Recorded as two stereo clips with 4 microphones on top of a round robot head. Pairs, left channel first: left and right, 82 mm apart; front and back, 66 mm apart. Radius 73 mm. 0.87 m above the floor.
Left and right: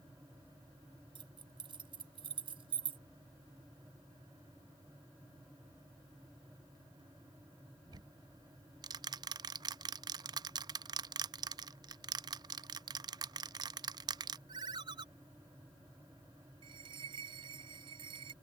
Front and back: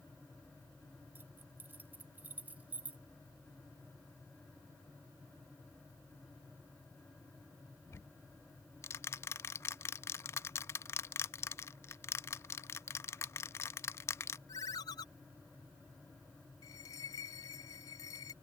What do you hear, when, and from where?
1.1 s keys jangling: 115° right; by 3.0 s 105° right
7.9 s ticking: 55° right
14.5 s a ringtone: 45° right
16.6 s a bell: 50° right